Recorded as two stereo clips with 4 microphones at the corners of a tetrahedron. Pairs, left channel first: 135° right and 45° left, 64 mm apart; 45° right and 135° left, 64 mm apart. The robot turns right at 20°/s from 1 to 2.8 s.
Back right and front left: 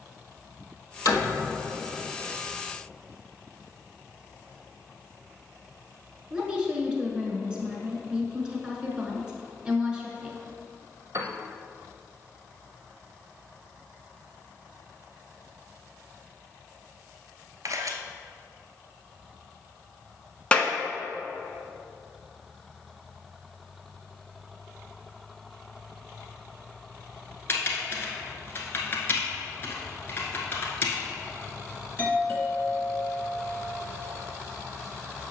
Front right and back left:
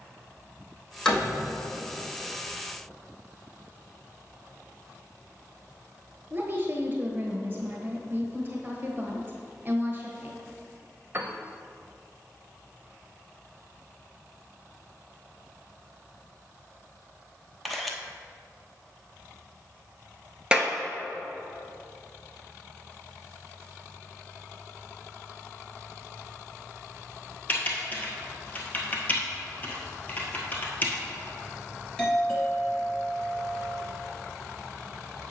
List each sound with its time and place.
1.1 s a door slam: 130° right, 2.5 m; by 1.4 s 120° right, 2.5 m
6.3 s a woman speaking: 110° left, 1.3 m
11.1 s a piano: 80° left, 0.9 m
17.6 s a camera shutter: 40° left, 0.8 m
20.5 s a clap: 175° right, 0.9 m
27.5 s typing on a keyboard: 100° right, 1.3 m
32.0 s a doorbell: 110° right, 1.7 m